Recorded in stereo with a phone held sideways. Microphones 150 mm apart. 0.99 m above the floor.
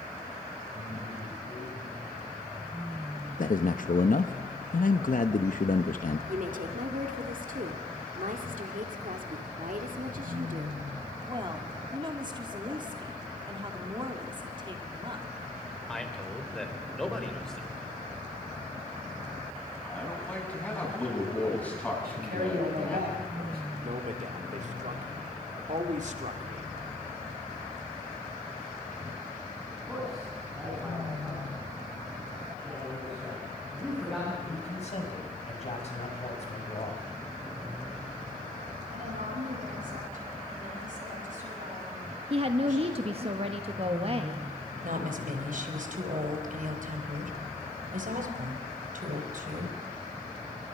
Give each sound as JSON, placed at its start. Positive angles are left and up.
{"t": 0.7, "sound": "a man speaking", "side_deg": 55, "distance_m": 6.5}
{"t": 3.4, "sound": "a man speaking", "side_deg": 65, "distance_m": 0.9}
{"t": 6.3, "sound": "a woman speaking", "side_deg": -65, "distance_m": 2.0}
{"t": 11.2, "sound": "a woman speaking", "side_deg": -30, "distance_m": 3.0}
{"t": 15.9, "sound": "a man speaking", "side_deg": 5, "distance_m": 4.0}
{"t": 19.9, "sound": "a man speaking", "side_deg": 10, "distance_m": 9.5}
{"t": 22.0, "sound": "a man speaking", "side_deg": -80, "distance_m": 7.5}
{"t": 23.8, "sound": "a man speaking", "side_deg": -55, "distance_m": 2.5}
{"t": 29.9, "sound": "a man speaking", "side_deg": 0, "distance_m": 7.5}
{"t": 34.4, "sound": "a man speaking", "side_deg": 50, "distance_m": 6.0}
{"t": 38.9, "sound": "a woman speaking", "side_deg": -60, "distance_m": 9.5}
{"t": 42.3, "sound": "a woman speaking", "side_deg": -40, "distance_m": 1.2}
{"t": 44.8, "sound": "a woman speaking", "side_deg": -60, "distance_m": 4.0}